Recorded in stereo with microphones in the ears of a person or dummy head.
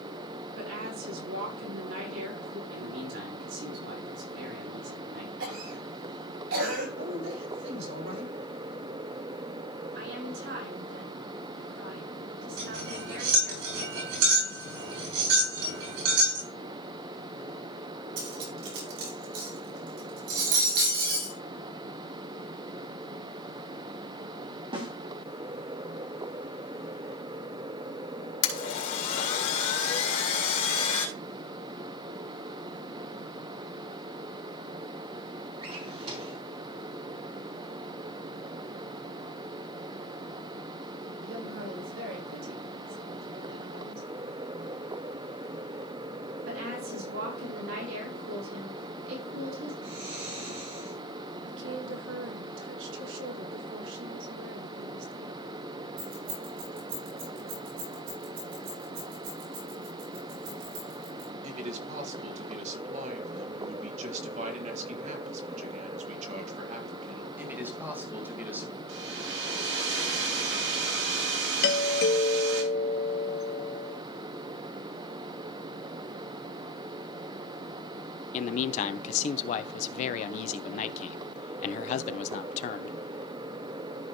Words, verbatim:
But as his walk in the night air cooled him. In the meantime, it seems Mike was very uneasy at night. Oh, they have things all right. I am in time, then. I just have to be very careful. In the night air cooled him. It cooled his. He came to her and touched her shoulder before she was aware of who was there. If it is possible to get a supply of them, it would be justified in asking half as much again as we charge for half a kennel. If it is possible to get a supply. In the meantime, Kasim's wife was very uneasy when night came, and her husband was not returned.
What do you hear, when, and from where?
0.6 s a woman speaking: 80° right, 4 m
2.7 s a man speaking: 65° right (ahead or behind), 4 m
5.4 s a cough: 85° right, 6.5 m
7.0 s a man speaking: 80° right, 6.5 m
9.9 s a woman speaking: 85° right, 7 m
12.6 s cutlery clinking: 70° right (ahead or behind), 7 m
18.2 s cutlery clinking: 65° right (ahead or behind), 2.5 m
24.7 s a snare drum: 30° right (ahead or behind), 1.4 m
28.4 s a blender: 80° left, 3.5 m
35.6 s a drawer: 30° right (ahead or behind), 2 m
41.2 s a woman speaking: 80° right, 2.5 m
46.5 s a woman speaking: 85° right, 4 m
49.8 s snoring: 70° right (ahead or behind), 8 m
51.5 s a woman speaking: 75° right (ahead or behind), 2.5 m
56.0 s keys jangling: 75° right (ahead or behind), 6.5 m
61.4 s a man speaking: 35° right (ahead or behind), 1.9 m
67.4 s a man speaking: 10° right (ahead or behind), 2 m
68.9 s a hair dryer: 65° right (ahead or behind), 3 m
71.6 s a doorbell: 45° left (ahead or behind), 1.1 m
78.3 s a man speaking: 50° left (ahead or behind), 0.7 m